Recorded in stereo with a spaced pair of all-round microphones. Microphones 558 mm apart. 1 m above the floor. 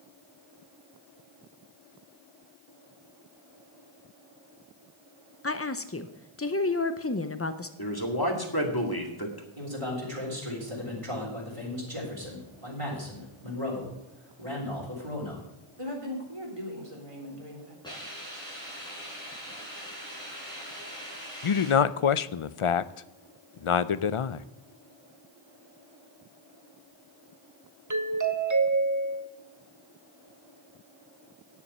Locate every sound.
5.4 s a woman speaking: 25° left (ahead or behind), 0.5 m
7.8 s a man speaking: 40° left (ahead or behind), 1.9 m
9.6 s a man speaking: 70° right (ahead or behind), 3.5 m
15.8 s a woman speaking: 65° right (ahead or behind), 3 m
17.8 s a hiss: 5° left (ahead or behind), 5 m
21.4 s a man speaking: 65° left (ahead or behind), 0.5 m
27.9 s a doorbell: 35° right (ahead or behind), 0.8 m